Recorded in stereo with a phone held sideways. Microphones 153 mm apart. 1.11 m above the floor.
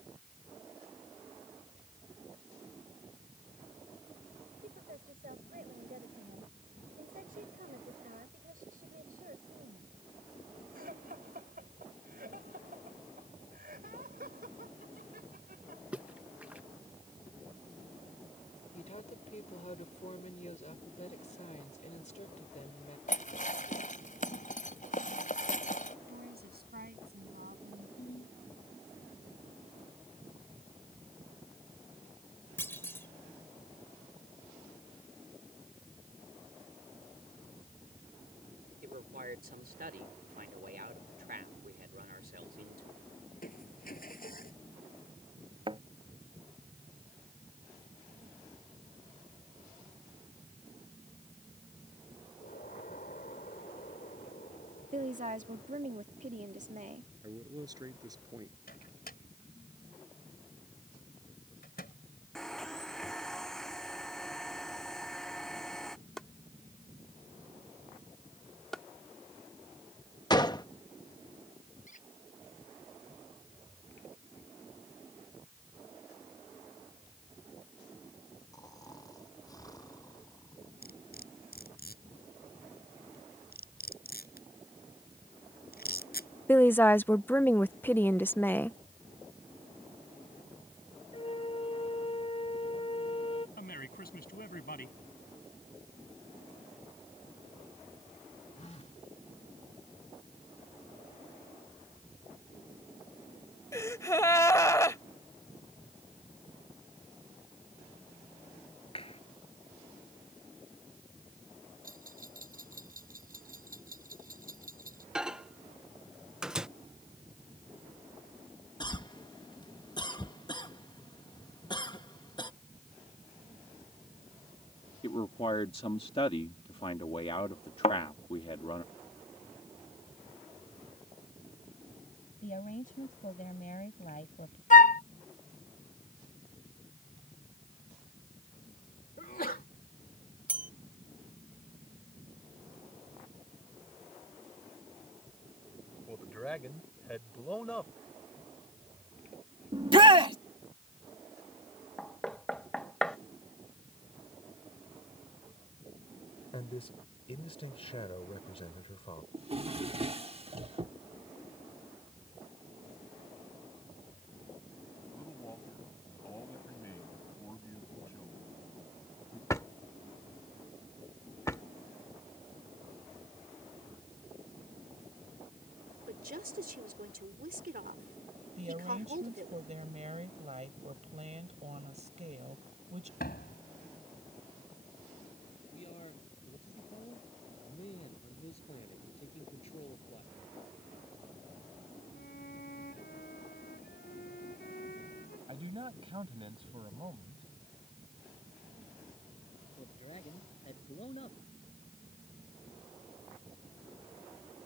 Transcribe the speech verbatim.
She professed herself great when we got it to him, and said she'd come at this hour because she should make sure of seeing him. He taught the people how to form and use alphabetic signs and instructed them in methods. Stories of sprites and goblins. It required some study to find a way out of the trap we had run ourselves into. Billy's eyes were brimming with pity and dismay. I will illustrate this point. Billy's eyes were brimming with pity and dismay. A Merry Christmas to everybody. It required some study to find a way out of the trap we had run. The arrangements for their married life were to... Well, the dragon had blown up. Yes! And this indistinct shadow represented her father. Little Walter and all that remained of four beautiful children. But just as she was going to whisk it off, the he caught hold of it. For their married life were planned on a scale which... We are, what does he call it? Man on his planet, taking control of life. I do not countenance for a moment. For the dragon had blown up.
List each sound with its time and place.
4.6 s a woman speaking: 65° right (ahead or behind)
10.8 s laughter: 70° right (ahead or behind)
15.9 s a splash: 10° right (ahead or behind)
18.7 s a woman speaking: 50° left (ahead or behind)
23.1 s dishes clattering: 55° left (ahead or behind)
26.1 s a woman speaking: 85° right
28.0 s a ringtone: 75° left (ahead or behind)
32.6 s a clunk: 15° left (ahead or behind)
38.8 s a man speaking: 75° right (ahead or behind)
43.3 s crushing: 70° left (ahead or behind)
45.7 s a thud: 35° right (ahead or behind)
52.4 s an explosion: 70° left (ahead or behind)
54.9 s a woman speaking: 55° right (ahead or behind)
57.2 s a man speaking: 25° right (ahead or behind)
58.7 s a microwave: 80° left
62.4 s a blender: 5° left (ahead or behind)
66.2 s chopping: 5° left (ahead or behind)
70.3 s a gunshot: 25° left (ahead or behind)
71.9 s a squeak: 55° left (ahead or behind)
78.5 s snoring: 25° left (ahead or behind)
80.8 s cutlery clinking: 85° left
86.5 s a woman speaking: 15° left (ahead or behind)
91.1 s a flute: 35° left (ahead or behind)
93.6 s a man speaking: 80° left
98.6 s a phone buzzing: 45° left (ahead or behind)
103.7 s a gasp: 20° left (ahead or behind)
109.0 s a clap: 35° left (ahead or behind)
111.8 s a bell: 65° right (ahead or behind)
115.2 s a microwave: 5° right (ahead or behind)
118.8 s a cough: 30° left (ahead or behind)
125.0 s a man speaking: 35° left (ahead or behind)
127.8 s a thud: 45° left (ahead or behind)
132.4 s a woman speaking: 60° left (ahead or behind)
134.7 s a flute: 55° left (ahead or behind)
139.2 s a sneeze: 70° left (ahead or behind)
140.5 s a bell: 10° right (ahead or behind)
146.1 s a man speaking: 5° left (ahead or behind)
149.7 s a shout: 35° right (ahead or behind)
152.0 s knocking: 5° left (ahead or behind)
156.5 s a man speaking: 40° left (ahead or behind)
159.3 s a drawer: 40° right (ahead or behind)
165.2 s a man speaking: 15° left (ahead or behind)
169.5 s a drawer: 20° left (ahead or behind)
176.1 s a woman speaking: 75° right (ahead or behind)
178.6 s a woman speaking: 45° right (ahead or behind)
183.2 s a door slam: 85° left
185.7 s a man speaking: 40° left (ahead or behind)
192.1 s a violin: 80° left
195.5 s a man speaking: 35° right (ahead or behind)
199.8 s a man speaking: 45° left (ahead or behind)